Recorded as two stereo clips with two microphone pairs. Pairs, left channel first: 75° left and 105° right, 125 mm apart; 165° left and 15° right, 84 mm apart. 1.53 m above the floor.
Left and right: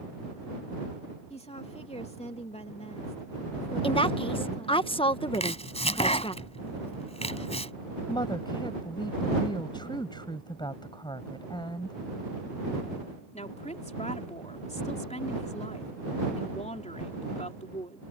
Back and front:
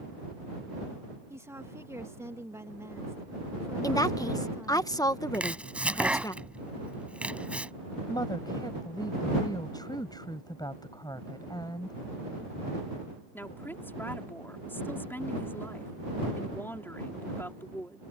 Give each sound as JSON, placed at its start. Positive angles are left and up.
{"t": 1.3, "sound": "a woman speaking", "azimuth_deg": 45}
{"t": 3.8, "sound": "a woman speaking", "azimuth_deg": 120}
{"t": 5.3, "sound": "chopping", "azimuth_deg": 60}
{"t": 8.1, "sound": "a woman speaking", "azimuth_deg": 130}
{"t": 13.3, "sound": "a woman speaking", "azimuth_deg": 100}